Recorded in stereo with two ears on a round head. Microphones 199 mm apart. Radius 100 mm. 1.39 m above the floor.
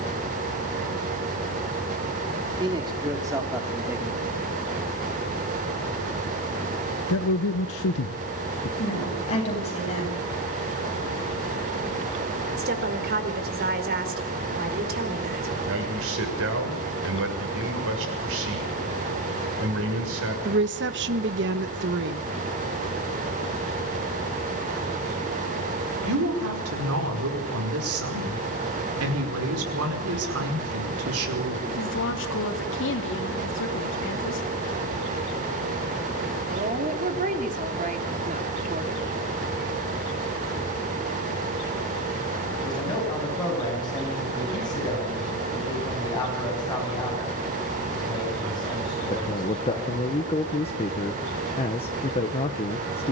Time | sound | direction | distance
2.5 | a man speaking | 25° right (ahead or behind) | 3 m
7.1 | a man speaking | 70° left (ahead or behind) | 1.1 m
8.8 | a woman speaking | 30° left (ahead or behind) | 9.5 m
12.6 | a woman speaking | 45° right (ahead or behind) | 4 m
15.7 | a man speaking | 70° right (ahead or behind) | 6.5 m
20.4 | a woman speaking | 55° right (ahead or behind) | 1.1 m
26.0 | a woman speaking | 75° right (ahead or behind) | 5 m
31.7 | a woman speaking | 60° left (ahead or behind) | 2.5 m
36.5 | a woman speaking | 40° right (ahead or behind) | 3.5 m
42.6 | a man speaking | 20° left (ahead or behind) | 10 m
49.1 | a man speaking | 25° left (ahead or behind) | 1.2 m